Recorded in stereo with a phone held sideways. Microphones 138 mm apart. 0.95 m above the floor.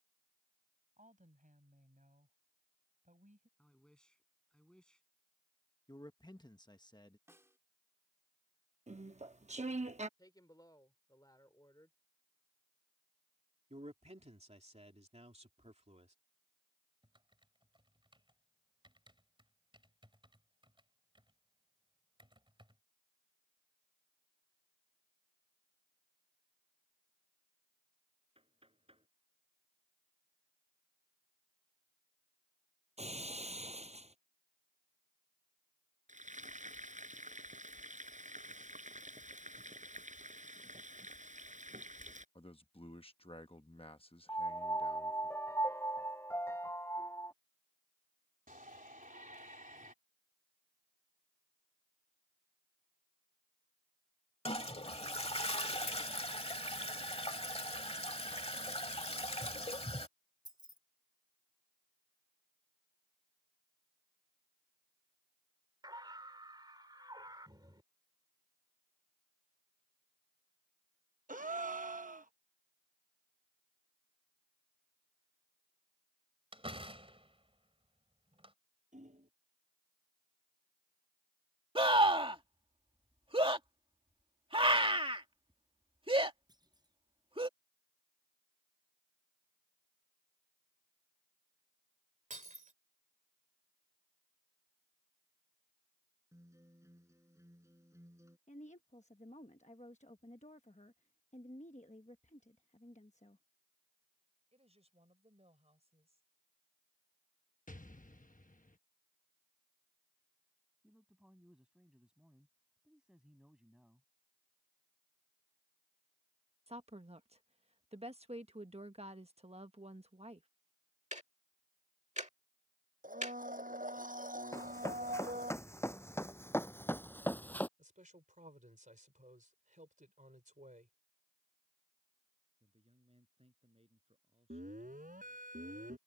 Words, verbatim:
Aldenham may know, but we... I wish, I wish... Your repentance, I said. Chewing... Take him below, the latter ordered. Your repentance, I said, is now superfluous. Are those bluish, draggled masses hanging down from... In the impulse of the moment, I rose to open the door for her, and immediately repented having done so. It is just one of the mill houses. He looked upon you as a stranger this morning, but he says he knows you now. Supper looked. The best way to adore God is to love one's wife. A special providence, I suppose, helped it on its way. Then the young man thanked the maiden for all she did.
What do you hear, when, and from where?
1.0 s a woman speaking: 65° right (ahead or behind)
3.6 s a man speaking: 5° left (ahead or behind)
5.9 s a man speaking: 30° left (ahead or behind)
7.3 s a snare drum: 20° right (ahead or behind)
8.9 s chewing: 55° right (ahead or behind)
10.2 s a woman speaking: 30° left (ahead or behind)
13.7 s a man speaking: 50° right (ahead or behind)
17.0 s typing on a keyboard: 35° right (ahead or behind)
28.4 s knocking: 45° right (ahead or behind)
33.0 s breaking glass: 50° right (ahead or behind)
36.1 s frying: 65° right (ahead or behind)
42.4 s a man speaking: 45° left (ahead or behind)
44.3 s a piano: 20° left (ahead or behind)
48.5 s a shout: 75° right (ahead or behind)
54.5 s a toilet flushing: 45° left (ahead or behind)
60.5 s keys jangling: 30° right (ahead or behind)
65.8 s a scream: 30° right (ahead or behind)
71.3 s a gasp: 70° right (ahead or behind)
76.5 s a door slam: 40° right (ahead or behind)
78.9 s hammering: 60° right (ahead or behind)
81.8 s a scream: 40° right (ahead or behind)
86.5 s a clunk: 30° right (ahead or behind)
92.3 s breaking glass: 65° right (ahead or behind)
96.3 s a guitar: 20° right (ahead or behind)
98.5 s a woman speaking: 60° left (ahead or behind)
104.5 s a woman speaking: 50° right (ahead or behind)
107.7 s an explosion: 70° left (ahead or behind)
110.8 s a man speaking: 5° right (ahead or behind)
116.7 s a woman speaking: 50° right (ahead or behind)
121.1 s ticking: 55° right (ahead or behind)
123.0 s a blender: 75° right (ahead or behind)
124.5 s running footsteps: 20° left (ahead or behind); by 127.7 s 10° left (ahead or behind)
127.8 s a man speaking: 65° right (ahead or behind)
132.6 s a man speaking: 45° right (ahead or behind)
134.5 s an alarm: 75° right (ahead or behind)